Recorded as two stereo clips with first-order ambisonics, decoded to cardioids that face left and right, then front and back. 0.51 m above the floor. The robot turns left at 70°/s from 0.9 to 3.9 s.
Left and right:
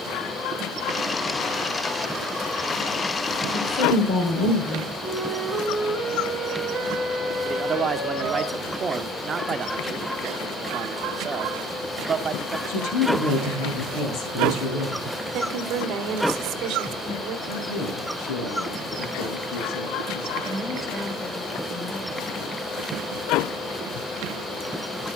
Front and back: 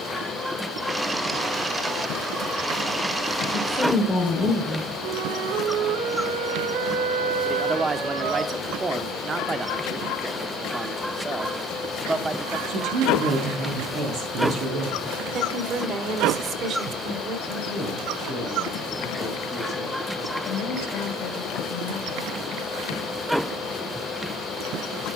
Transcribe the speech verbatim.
Otherwise, when the rights are performed, not by the hunter themselves, but by the doctor. That confirmed Diana's suspicions in the wiki.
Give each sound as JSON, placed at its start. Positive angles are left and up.
{"t": 3.5, "sound": "a woman speaking", "azimuth_deg": 120, "distance_m": 2.5}
{"t": 5.0, "sound": "a flute", "azimuth_deg": -175, "distance_m": 2.0}
{"t": 7.5, "sound": "a man speaking", "azimuth_deg": -125, "distance_m": 0.7}
{"t": 12.7, "sound": "a woman speaking", "azimuth_deg": 135, "distance_m": 9.0}
{"t": 15.3, "sound": "a woman speaking", "azimuth_deg": -125, "distance_m": 1.5}
{"t": 17.5, "sound": "a man speaking", "azimuth_deg": 100, "distance_m": 6.0}
{"t": 20.4, "sound": "a woman speaking", "azimuth_deg": 15, "distance_m": 2.5}